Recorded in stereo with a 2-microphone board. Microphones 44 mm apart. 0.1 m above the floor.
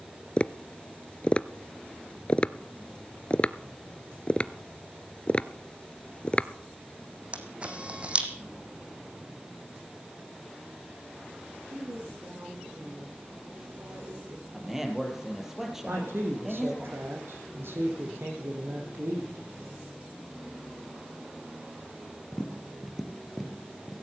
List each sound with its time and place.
0.4 s tapping: 30° left (ahead or behind), 0.5 m
7.3 s a camera shutter: 30° right (ahead or behind), 1.8 m
11.6 s a woman speaking: 75° right (ahead or behind), 9 m
14.5 s a man speaking: 10° right (ahead or behind), 3.5 m
15.9 s a man speaking: 65° right (ahead or behind), 4.5 m
22.3 s tapping: centre (ahead or behind), 3 m